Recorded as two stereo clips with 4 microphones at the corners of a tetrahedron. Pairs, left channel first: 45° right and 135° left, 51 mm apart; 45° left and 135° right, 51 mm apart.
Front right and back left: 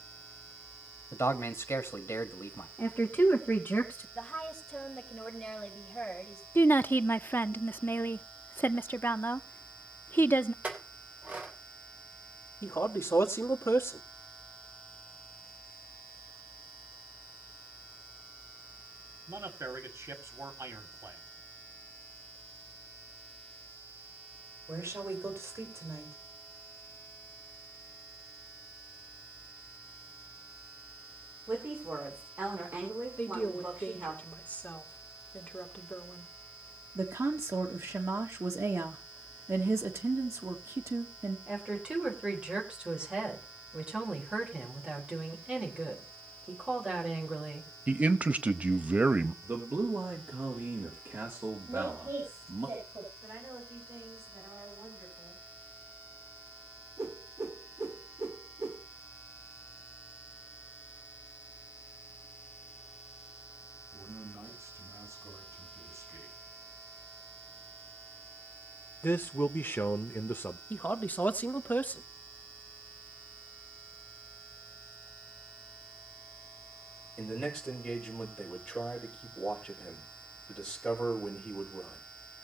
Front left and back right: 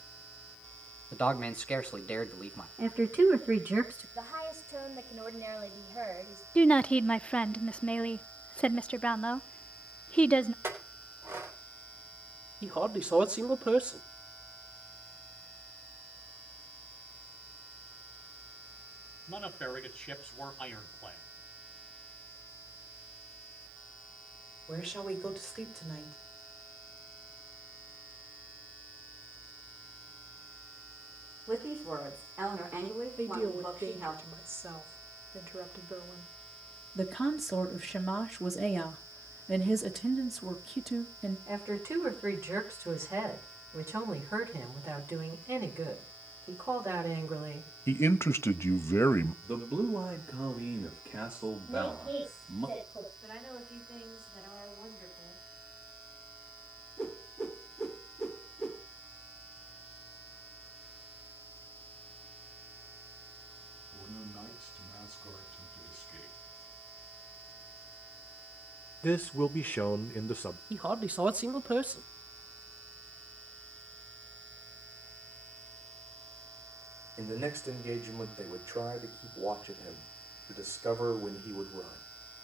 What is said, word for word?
The dogman scarcely dared to leave my... After two or three jerks to... The highest tone that can ordinarily be heard is... Do not heed my friend, Miss Maylie, said Mister Brownlow. He does not... He hardly saw a single person. None of Farragut's ships were ironclad. Where shall we go to sleep tonight? With these words, Eleanor angrily flung the book she held to myself, interrupted Berwin. The consort of Shamash was Ea, and his attendants were Kitu and... After two or three jerks to his head, which only hurt him without doing any good, he called out angrily, He interested you very much. The blue-eyed colleen of Castle Bella. Make haste, said it quick, but I know a few things that are wonderful. Were no knights to mask our attempted escape. This will be shown in the sub. He hardly saw a single person. In the next engagement, they would try to keep watch of him, to discover when he would run.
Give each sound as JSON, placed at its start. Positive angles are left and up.
{"t": 1.1, "sound": "a man speaking", "azimuth_deg": -25, "distance_m": 1.3}
{"t": 2.8, "sound": "a woman speaking", "azimuth_deg": -100, "distance_m": 1.8}
{"t": 4.2, "sound": "a woman speaking", "azimuth_deg": -130, "distance_m": 4.0}
{"t": 6.5, "sound": "a woman speaking", "azimuth_deg": -15, "distance_m": 0.6}
{"t": 10.6, "sound": "a clink", "azimuth_deg": -165, "distance_m": 3.5}
{"t": 12.6, "sound": "a man speaking", "azimuth_deg": -70, "distance_m": 1.7}
{"t": 19.3, "sound": "a man speaking", "azimuth_deg": 120, "distance_m": 2.0}
{"t": 24.7, "sound": "a woman speaking", "azimuth_deg": 135, "distance_m": 4.0}
{"t": 31.5, "sound": "a woman speaking", "azimuth_deg": 175, "distance_m": 3.5}
{"t": 33.2, "sound": "a woman speaking", "azimuth_deg": -105, "distance_m": 2.5}
{"t": 37.0, "sound": "a woman speaking", "azimuth_deg": 140, "distance_m": 1.7}
{"t": 41.5, "sound": "a woman speaking", "azimuth_deg": -155, "distance_m": 4.0}
{"t": 47.9, "sound": "a man speaking", "azimuth_deg": 75, "distance_m": 0.8}
{"t": 49.4, "sound": "a man speaking", "azimuth_deg": 165, "distance_m": 2.5}
{"t": 51.7, "sound": "a woman speaking", "azimuth_deg": 135, "distance_m": 6.5}
{"t": 53.2, "sound": "a woman speaking", "azimuth_deg": 150, "distance_m": 8.5}
{"t": 57.0, "sound": "a whoosh", "azimuth_deg": 125, "distance_m": 1.8}
{"t": 63.9, "sound": "a man speaking", "azimuth_deg": 140, "distance_m": 9.5}
{"t": 69.0, "sound": "a man speaking", "azimuth_deg": -5, "distance_m": 0.7}
{"t": 70.7, "sound": "a man speaking", "azimuth_deg": -85, "distance_m": 1.0}
{"t": 77.2, "sound": "a man speaking", "azimuth_deg": -135, "distance_m": 5.0}